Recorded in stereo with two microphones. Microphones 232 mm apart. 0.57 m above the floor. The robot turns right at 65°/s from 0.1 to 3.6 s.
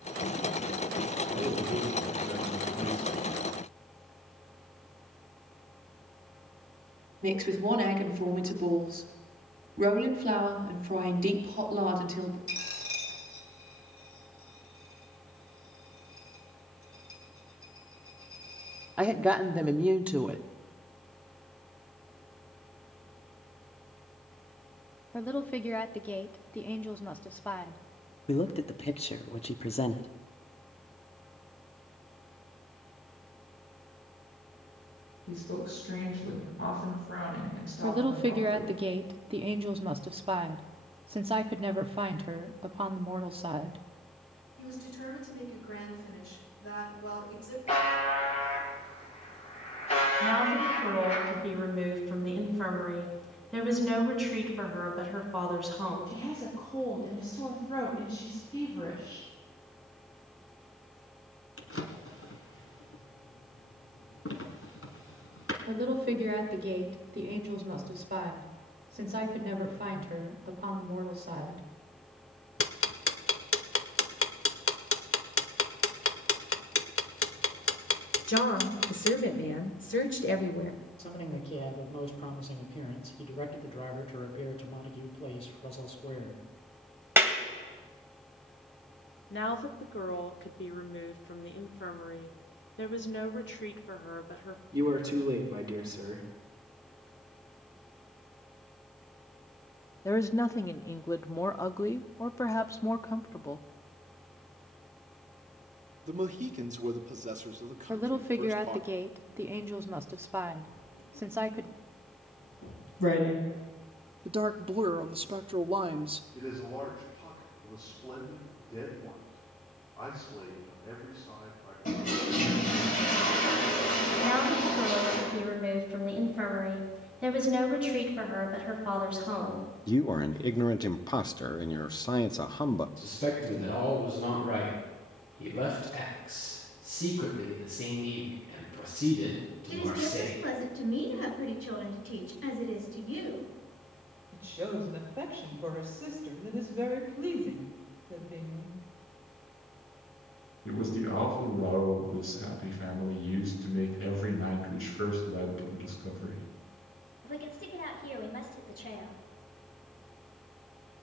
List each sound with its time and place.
1.3 s a man speaking: 80° right, 7 m; by 3.3 s 45° left, 7 m
7.2 s a woman speaking: 40° right (ahead or behind), 2 m
12.5 s a dropped coin: 80° left, 2.5 m
19.0 s a woman speaking: 5° right (ahead or behind), 0.8 m
25.1 s a woman speaking: 5° left (ahead or behind), 0.8 m
28.3 s a man speaking: 25° left (ahead or behind), 0.7 m
35.3 s a woman speaking: 70° left (ahead or behind), 3.5 m
37.8 s a woman speaking: 25° right (ahead or behind), 0.8 m
44.6 s a woman speaking: 85° left, 8.5 m
47.7 s a buzzer: 30° left (ahead or behind), 5.5 m
50.2 s a woman speaking: centre (ahead or behind), 5 m
56.1 s a woman speaking: 20° left (ahead or behind), 4.5 m
61.6 s a drawer: 75° left (ahead or behind), 1.7 m
65.7 s a woman speaking: 45° right (ahead or behind), 1.8 m
72.6 s ticking: 75° left (ahead or behind), 0.6 m
78.3 s a woman speaking: 60° left (ahead or behind), 1.5 m
81.0 s a man speaking: 30° left (ahead or behind), 3 m
87.2 s a clap: 10° right (ahead or behind), 2.5 m
89.3 s a woman speaking: 55° left (ahead or behind), 1.2 m
94.7 s a man speaking: 20° right (ahead or behind), 3.5 m
100.0 s a woman speaking: 15° left (ahead or behind), 0.6 m
106.1 s a man speaking: 35° right (ahead or behind), 1.1 m
107.9 s a woman speaking: 10° right (ahead or behind), 0.8 m
110.7 s writing: 80° left, 3 m
114.2 s a woman speaking: 25° right (ahead or behind), 0.6 m
116.3 s a man speaking: 20° left (ahead or behind), 6 m
121.8 s a toilet flushing: 35° left (ahead or behind), 5.5 m
124.2 s a woman speaking: 5° right (ahead or behind), 6 m
129.9 s a man speaking: 20° left (ahead or behind), 0.6 m
133.0 s a man speaking: 40° left (ahead or behind), 4 m
139.7 s a woman speaking: 75° left (ahead or behind), 5.5 m
144.3 s a woman speaking: 10° right (ahead or behind), 3.5 m
150.7 s a man speaking: 70° left (ahead or behind), 7.5 m
157.2 s a woman speaking: 40° left (ahead or behind), 4 m